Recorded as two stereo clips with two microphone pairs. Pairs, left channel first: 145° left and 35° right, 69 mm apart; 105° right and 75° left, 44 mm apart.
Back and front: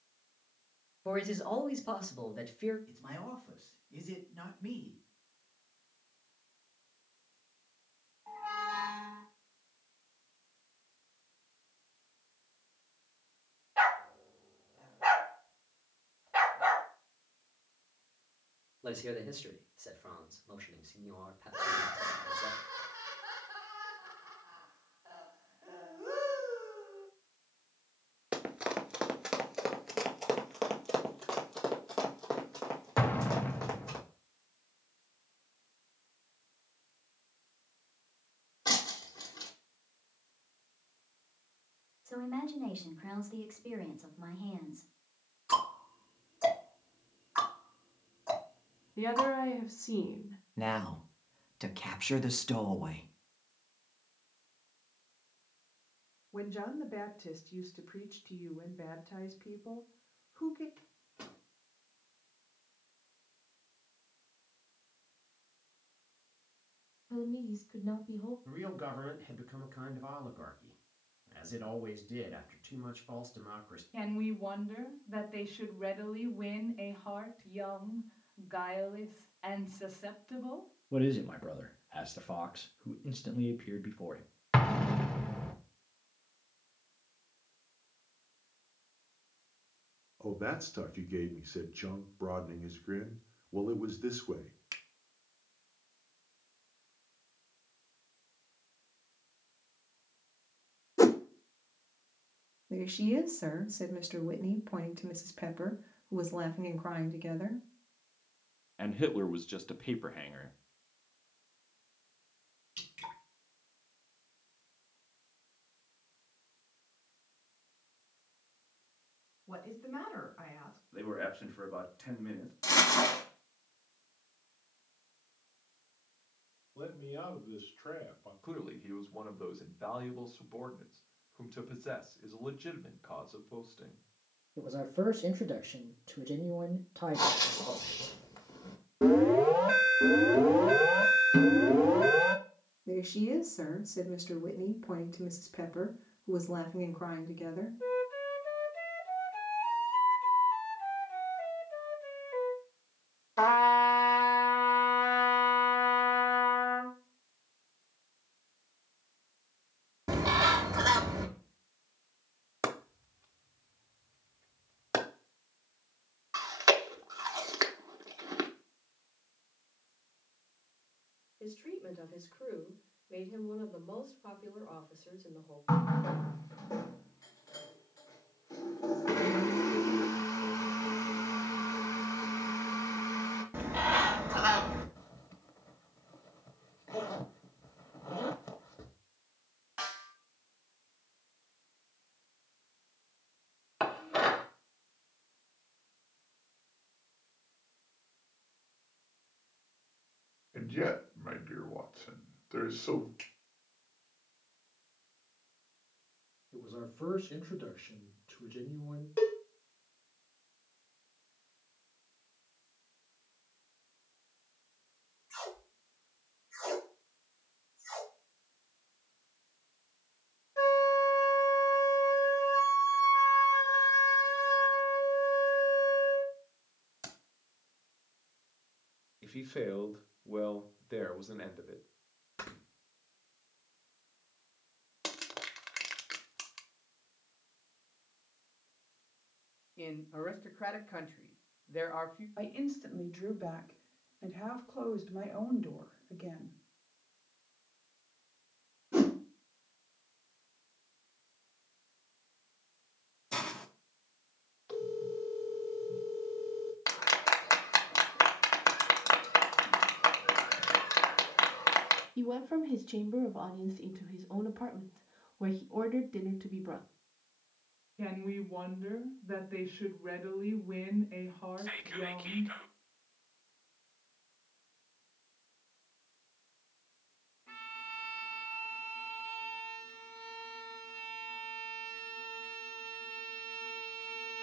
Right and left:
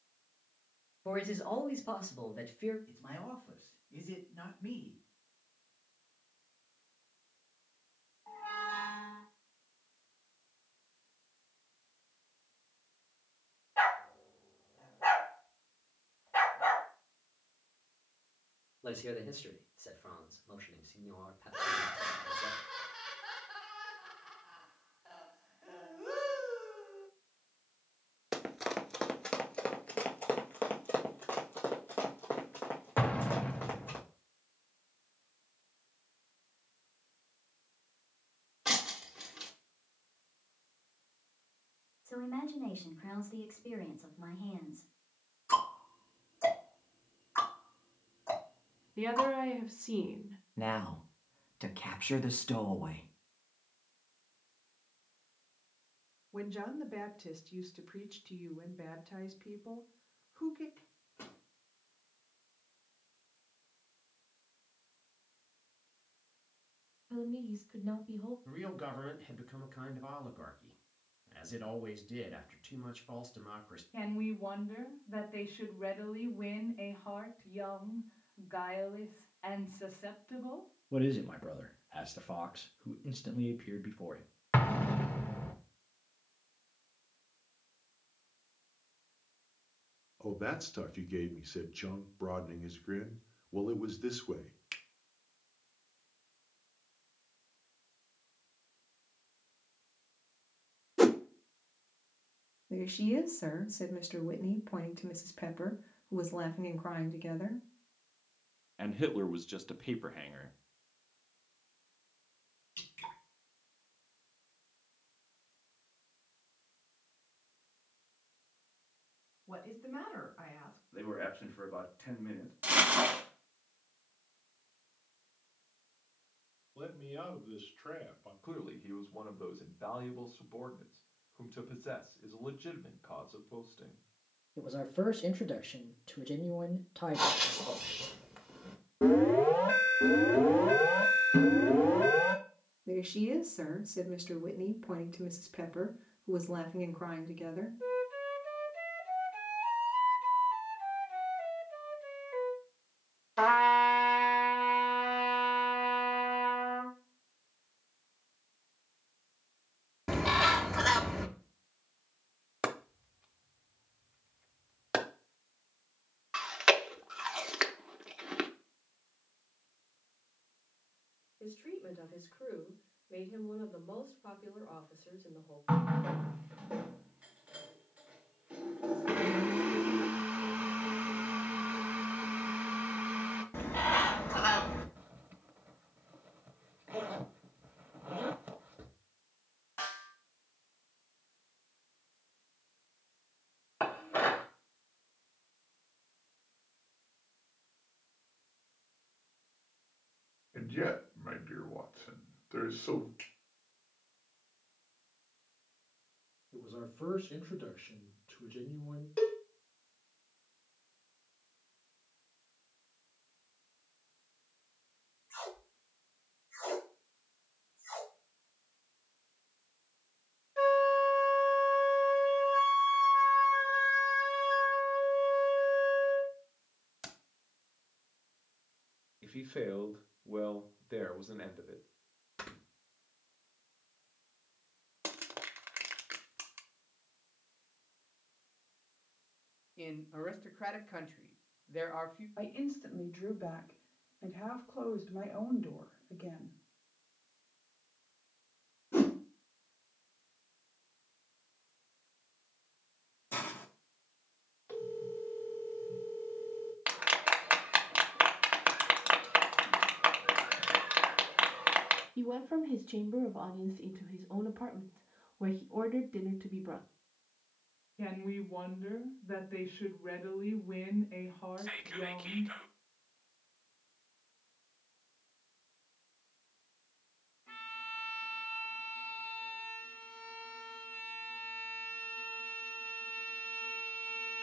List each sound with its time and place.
1.1 s a man speaking: 140° right, 1.3 m
2.9 s a man speaking: 130° right, 3 m
8.3 s a squeak: 90° right, 0.9 m
13.8 s a dog barking: 100° right, 1.6 m
18.8 s a man speaking: 105° right, 1.7 m
21.5 s laughter: 10° right, 1.2 m
28.3 s running footsteps: 15° left, 0.7 m; by 34.0 s 135° right, 2.5 m
33.0 s an explosion: 160° right, 0.5 m
38.6 s breaking glass: 155° left, 1.2 m
42.0 s a woman speaking: 105° right, 2.5 m
45.5 s ticking: 105° right, 3.5 m
49.0 s a woman speaking: 130° left, 1.5 m
50.6 s a man speaking: 130° right, 0.8 m
56.3 s a woman speaking: 150° left, 1.1 m
60.8 s a microwave: 105° right, 1.7 m
67.1 s a woman speaking: 130° left, 1.7 m
68.5 s a man speaking: 10° right, 1.4 m
73.9 s a woman speaking: 120° right, 1.9 m
80.9 s a man speaking: 165° right, 0.6 m
84.5 s an explosion: 135° right, 0.8 m
90.2 s a man speaking: 5° right, 0.8 m
94.7 s a finger snap: 15° right, 0.6 m
101.0 s a whoosh: 165° left, 0.5 m
102.7 s a woman speaking: 95° right, 0.9 m
108.8 s a man speaking: 135° left, 0.5 m
112.8 s dripping: 100° right, 2.5 m
119.5 s a woman speaking: 140° right, 3 m
120.9 s a man speaking: 125° right, 1.8 m
122.6 s crumpling: 120° left, 1.1 m
126.8 s a man speaking: 175° left, 1.7 m
128.4 s a man speaking: 135° right, 1.6 m
134.6 s a man speaking: 35° right, 0.6 m
137.1 s breathing: 155° left, 1.4 m
139.0 s an alarm: 100° right, 1.9 m
141.3 s a snare drum: 100° right, 3 m
142.9 s a woman speaking: 130° left, 1.6 m
147.8 s a flute: 100° left, 1.0 m
153.4 s a trumpet: straight behind, 1.6 m
160.1 s a bird: 15° right, 0.7 m
162.6 s chopping: 15° left, 0.8 m
166.3 s chewing: straight ahead, 0.5 m
171.4 s a woman speaking: 135° right, 2.5 m
175.7 s a running tap: 130° left, 0.8 m
179.1 s a blender: 115° left, 1.1 m
183.5 s a bird: 90° right, 0.8 m
184.9 s a zipper: 110° left, 0.8 m
189.8 s a snare drum: 105° right, 2.0 m
193.8 s dishes clattering: 125° right, 1.3 m
200.5 s a man speaking: 135° right, 2.5 m
203.2 s a finger snap: 115° right, 3 m
206.5 s a man speaking: 135° right, 3.5 m
209.2 s a cowbell: 155° right, 0.9 m
215.3 s tape being pulled: 135° right, 3.5 m
220.6 s a flute: 175° right, 1.6 m
227.0 s keys jangling: 5° right, 1.0 m
229.2 s a man speaking: 55° left, 0.8 m
232.4 s snoring: 165° right, 1.7 m
235.0 s crushing: 60° left, 0.5 m
239.8 s a man speaking: 175° right, 0.8 m
242.4 s a woman speaking: 120° right, 2.5 m
248.9 s a whoosh: 95° right, 2.5 m
253.3 s a hiss: 135° right, 0.7 m
254.7 s a phone ringing: 125° right, 3.5 m
256.9 s a clap: 120° left, 0.8 m
262.2 s a woman speaking: 35° left, 0.8 m
268.0 s a woman speaking: 95° right, 2.5 m
271.6 s whispering: 30° left, 0.5 m
277.5 s a violin: 140° right, 3 m